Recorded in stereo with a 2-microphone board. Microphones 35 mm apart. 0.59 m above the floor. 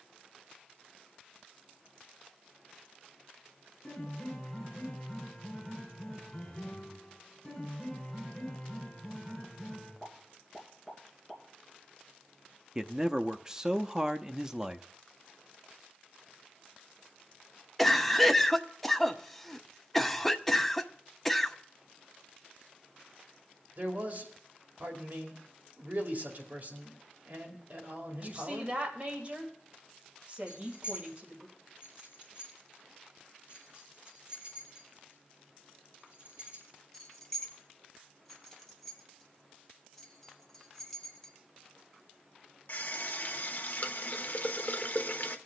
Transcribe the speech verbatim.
He had never worked so hard in his life. There was, pardon me, really such a person, and at all in his you power. You see that, Major? Said he, pointing to the group.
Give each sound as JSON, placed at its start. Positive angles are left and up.
{"t": 3.8, "sound": "a piano", "side_deg": 20, "distance_m": 8.5}
{"t": 10.0, "sound": "a pop", "side_deg": -10, "distance_m": 3.0}
{"t": 12.8, "sound": "a man speaking", "side_deg": -20, "distance_m": 0.5}
{"t": 17.8, "sound": "a cough", "side_deg": 5, "distance_m": 0.6}
{"t": 23.8, "sound": "a man speaking", "side_deg": -50, "distance_m": 2.5}
{"t": 28.2, "sound": "a woman speaking", "side_deg": -35, "distance_m": 3.0}
{"t": 30.5, "sound": "keys jangling", "side_deg": -30, "distance_m": 6.5}
{"t": 36.9, "sound": "keys jangling", "side_deg": 10, "distance_m": 2.5}
{"t": 42.7, "sound": "a running tap", "side_deg": 50, "distance_m": 0.9}